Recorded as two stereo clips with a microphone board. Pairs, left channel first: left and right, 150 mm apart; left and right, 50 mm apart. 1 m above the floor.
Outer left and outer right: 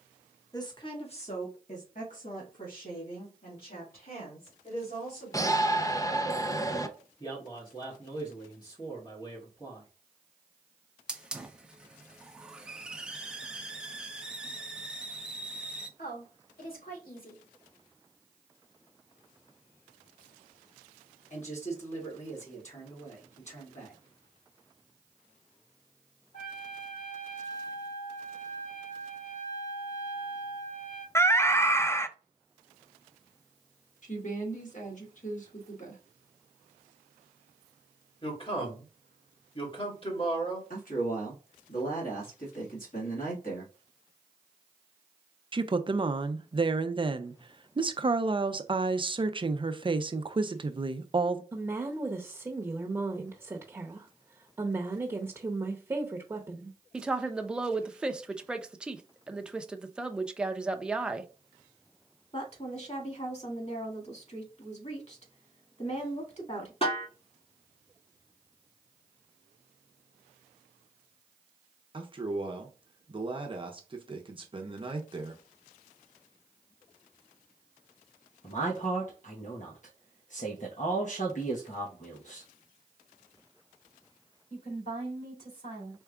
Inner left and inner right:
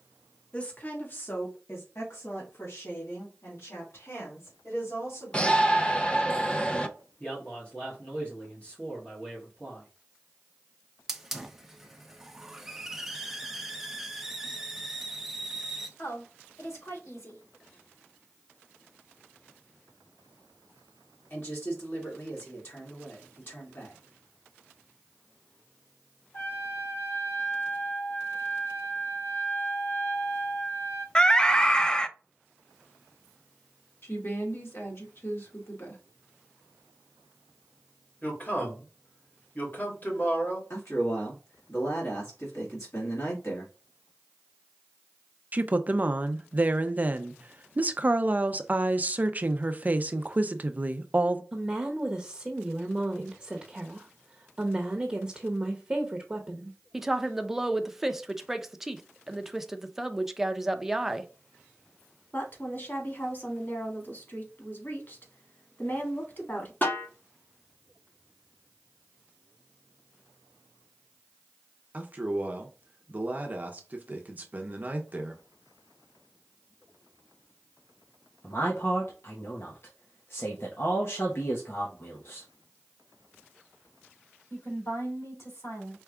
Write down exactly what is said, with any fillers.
This kind of soap is excellent for shaving and chapped hands. It is also good. The outlaws laughed noisily and swore by way of reply. Oh, it is quite easy. And just as deliberately as he had turned away, he turned back. She bandies adjectives with the best. You'll come? You'll come tomorrow? After a while, the lad asked if they could spend the night there. She put them on, there and then, Miss Carlyle's eyes searching her face inquisitively, all... A man with a singular mind, said Kara. A man against whom my favorite weapon... He taught him the blow with the fist which breaks the teeth, and the twist of the thumb which gouges out the eye. But when the shabby house on the narrow little street was reached, the man looked about him. After a while, the lad asked if they could spend the night there. For my part, I know not, save that all shall be as God wills. You can bind me to silence.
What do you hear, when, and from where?
0.5 s a woman speaking: 25° left (ahead or behind), 1.1 m; by 6.3 s 70° left (ahead or behind), 4 m
5.3 s a shout: 20° left (ahead or behind), 0.5 m
7.2 s a man speaking: 30° left (ahead or behind), 1.4 m
11.1 s a hiss: 5° right (ahead or behind), 0.7 m
16.0 s a woman speaking: 75° left (ahead or behind), 2 m
21.3 s a man speaking: 50° left (ahead or behind), 1.3 m
26.3 s a trumpet: 75° left (ahead or behind), 3 m
31.1 s a scream: 20° left (ahead or behind), 0.6 m
34.0 s a woman speaking: 55° left (ahead or behind), 1.5 m
38.2 s a man speaking: 40° left (ahead or behind), 2.5 m
40.7 s a man speaking: 70° left (ahead or behind), 1.5 m
45.5 s a woman speaking: 35° right (ahead or behind), 0.5 m
51.5 s a woman speaking: 15° right (ahead or behind), 0.7 m
56.9 s a woman speaking: 5° right (ahead or behind), 0.6 m
62.3 s a woman speaking: 50° left (ahead or behind), 1.8 m
66.8 s a snare drum: 40° left (ahead or behind), 2 m
71.9 s a man speaking: 35° right (ahead or behind), 0.8 m
78.4 s a man speaking: 55° left (ahead or behind), 1.0 m
84.5 s a woman speaking: 80° left, 3.5 m